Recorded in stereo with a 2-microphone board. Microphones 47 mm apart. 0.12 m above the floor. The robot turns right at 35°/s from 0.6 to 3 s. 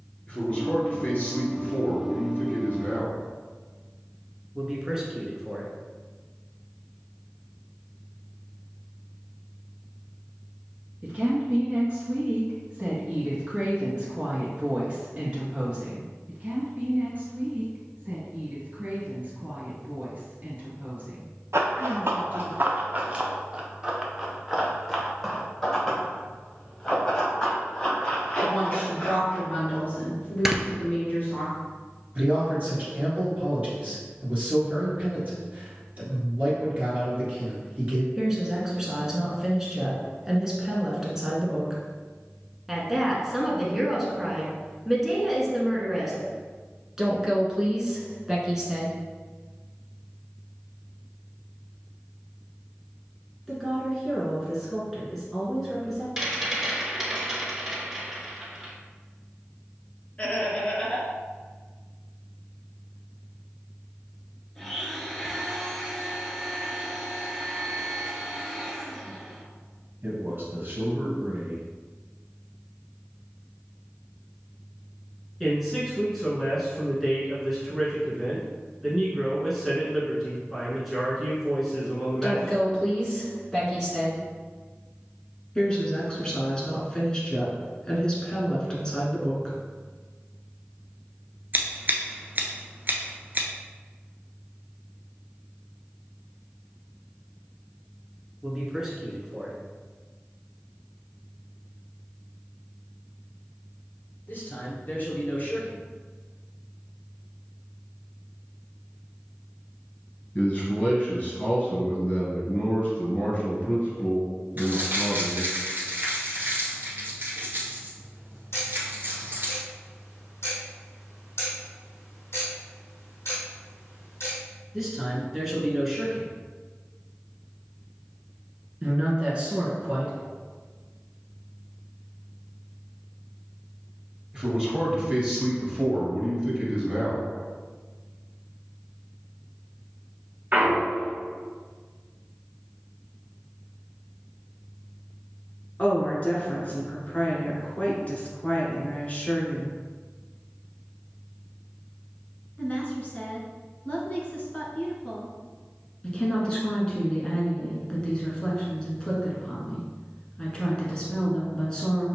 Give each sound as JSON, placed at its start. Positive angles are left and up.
{"t": 0.3, "sound": "a man speaking", "azimuth_deg": 40, "distance_m": 1.7}
{"t": 4.5, "sound": "a man speaking", "side_deg": -10, "distance_m": 1.1}
{"t": 11.0, "sound": "a woman speaking", "side_deg": -25, "distance_m": 1.2}
{"t": 16.3, "sound": "a woman speaking", "side_deg": -40, "distance_m": 1.8}
{"t": 21.5, "sound": "running footsteps", "side_deg": -70, "distance_m": 1.1}
{"t": 28.4, "sound": "a woman speaking", "side_deg": 35, "distance_m": 1.7}
{"t": 30.4, "sound": "snoring", "side_deg": -5, "distance_m": 0.7}
{"t": 32.1, "sound": "a man speaking", "side_deg": -30, "distance_m": 1.5}
{"t": 38.2, "sound": "a woman speaking", "side_deg": -10, "distance_m": 1.1}
{"t": 42.7, "sound": "a woman speaking", "side_deg": -5, "distance_m": 1.1}
{"t": 47.0, "sound": "a woman speaking", "side_deg": -10, "distance_m": 1.1}
{"t": 53.5, "sound": "a woman speaking", "side_deg": 5, "distance_m": 1.2}
{"t": 56.2, "sound": "a rattle", "side_deg": -10, "distance_m": 1.8}
{"t": 60.2, "sound": "laughter", "side_deg": 25, "distance_m": 1.3}
{"t": 64.5, "sound": "a blender", "side_deg": 0, "distance_m": 0.9}
{"t": 70.0, "sound": "a man speaking", "side_deg": -45, "distance_m": 1.8}
{"t": 75.4, "sound": "a man speaking", "side_deg": 0, "distance_m": 1.3}
{"t": 82.2, "sound": "a woman speaking", "side_deg": 5, "distance_m": 1.6}
{"t": 85.5, "sound": "a woman speaking", "side_deg": 20, "distance_m": 1.2}
{"t": 91.5, "sound": "scissors", "side_deg": -45, "distance_m": 0.8}
{"t": 98.4, "sound": "a man speaking", "side_deg": -10, "distance_m": 1.3}
{"t": 104.3, "sound": "a man speaking", "side_deg": 45, "distance_m": 1.7}
{"t": 110.3, "sound": "a man speaking", "side_deg": 30, "distance_m": 1.7}
{"t": 114.6, "sound": "crumpling", "side_deg": -45, "distance_m": 1.6}
{"t": 118.5, "sound": "ticking", "side_deg": 65, "distance_m": 1.5}
{"t": 124.7, "sound": "a man speaking", "side_deg": -5, "distance_m": 1.4}
{"t": 128.8, "sound": "a man speaking", "side_deg": -25, "distance_m": 1.1}
{"t": 134.3, "sound": "a man speaking", "side_deg": -25, "distance_m": 1.7}
{"t": 140.5, "sound": "a clunk", "side_deg": -40, "distance_m": 0.9}
{"t": 145.8, "sound": "a woman speaking", "side_deg": 30, "distance_m": 1.2}
{"t": 152.6, "sound": "a woman speaking", "side_deg": 35, "distance_m": 1.2}
{"t": 156.0, "sound": "a woman speaking", "side_deg": 20, "distance_m": 1.2}